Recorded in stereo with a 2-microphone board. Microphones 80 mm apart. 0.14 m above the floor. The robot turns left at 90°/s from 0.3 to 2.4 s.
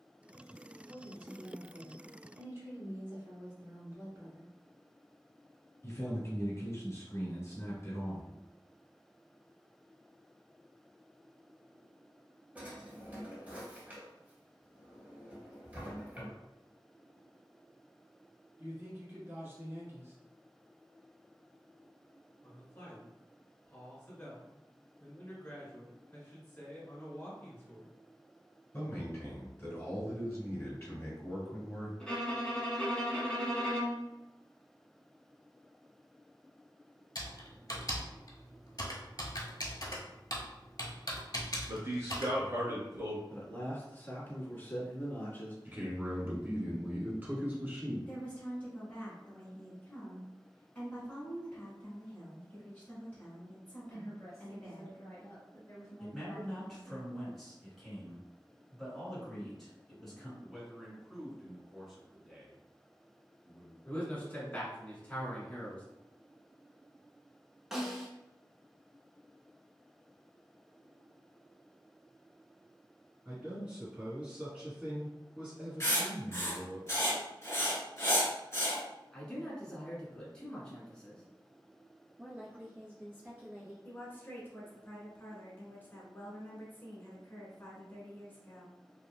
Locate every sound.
0.9 s a woman speaking: 55° left, 2.0 m; by 4.5 s 80° right, 2.0 m
5.8 s a man speaking: 35° left (ahead or behind), 1.5 m
12.6 s a drawer: 20° right (ahead or behind), 1.4 m
18.6 s a man speaking: 30° right (ahead or behind), 1.5 m
22.4 s a man speaking: 25° left (ahead or behind), 1.9 m
28.7 s a man speaking: 25° left (ahead or behind), 1.9 m
32.0 s a violin: 10° left (ahead or behind), 1.1 m
37.1 s typing on a keyboard: 55° left (ahead or behind), 0.8 m
41.7 s a man speaking: 40° right (ahead or behind), 1.5 m
43.3 s a man speaking: 25° left (ahead or behind), 1.3 m
45.6 s a man speaking: 25° right (ahead or behind), 1.1 m
48.1 s a woman speaking: 20° left (ahead or behind), 1.3 m
53.9 s a woman speaking: 40° left (ahead or behind), 1.6 m
56.0 s a man speaking: centre (ahead or behind), 1.8 m
60.4 s a man speaking: 5° right (ahead or behind), 1.1 m
63.9 s a man speaking: 15° left (ahead or behind), 1.5 m
67.7 s a snare drum: 5° right (ahead or behind), 0.8 m
73.2 s a man speaking: 15° right (ahead or behind), 1.9 m
75.8 s writing: 35° left (ahead or behind), 1.1 m
79.1 s a man speaking: 10° left (ahead or behind), 1.4 m
82.2 s a woman speaking: 25° right (ahead or behind), 1.3 m
83.8 s a woman speaking: 25° left (ahead or behind), 1.1 m